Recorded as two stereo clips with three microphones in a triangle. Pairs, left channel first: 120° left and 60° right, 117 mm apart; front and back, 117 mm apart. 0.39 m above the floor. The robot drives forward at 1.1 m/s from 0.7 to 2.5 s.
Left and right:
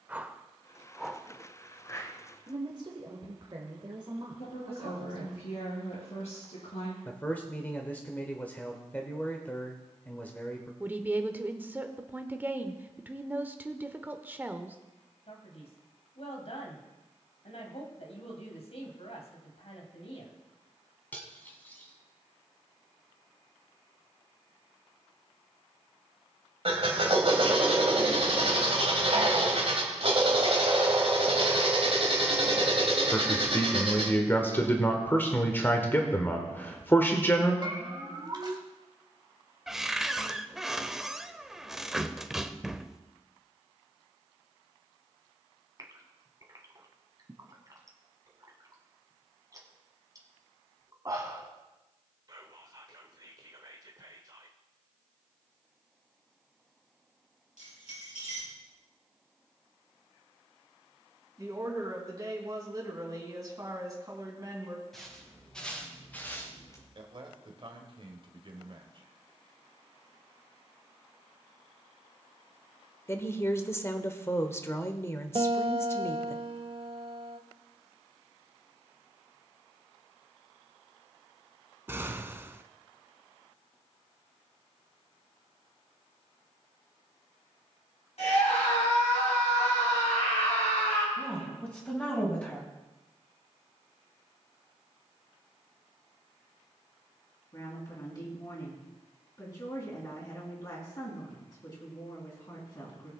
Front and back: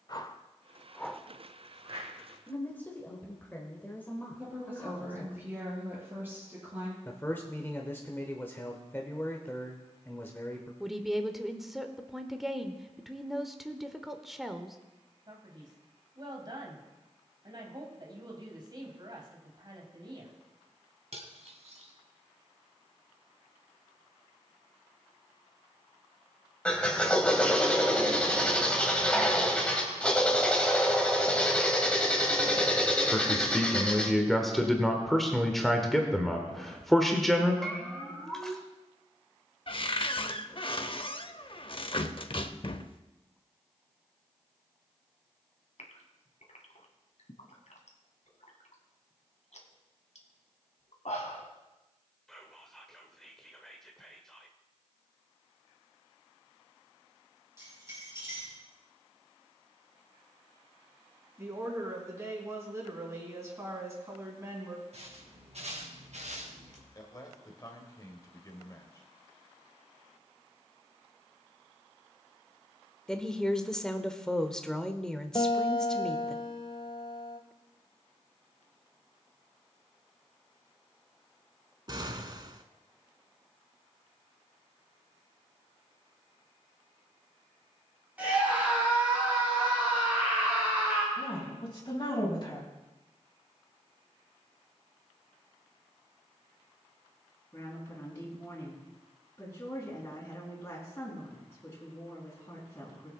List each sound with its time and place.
0.1 s a whoosh: 5° left, 0.8 m; by 2.2 s 175° left, 1.4 m
2.5 s a woman speaking: 60° right, 1.4 m; by 5.4 s 65° right, 1.4 m
4.4 s a woman speaking: 105° left, 6.5 m
7.0 s a man speaking: 55° left, 1.0 m
10.8 s a woman speaking: 95° right, 0.8 m
15.3 s a man speaking: 135° left, 2.5 m
21.1 s cutlery clinking: 165° right, 2.0 m
26.6 s a drill: 80° right, 2.0 m
33.1 s a man speaking: 85° left, 1.3 m
37.6 s a bell: 85° right, 1.5 m
39.7 s a cupboard door: 25° left, 0.6 m
45.8 s a gasp: 5° right, 1.8 m
52.3 s whispering: 85° right, 1.0 m
57.6 s keys jangling: 115° left, 7 m
61.4 s a woman speaking: 120° right, 3.5 m
64.9 s footsteps: 150° right, 4.5 m; by 66.8 s straight behind, 2 m
67.0 s a man speaking: 45° right, 1.8 m
73.1 s a woman speaking: 80° left, 0.9 m
75.3 s a guitar: 35° right, 0.9 m
81.9 s an explosion: 130° right, 0.7 m
88.2 s a scream: 105° left, 3.5 m
91.2 s a woman speaking: 45° left, 3 m
97.5 s a woman speaking: 65° left, 4 m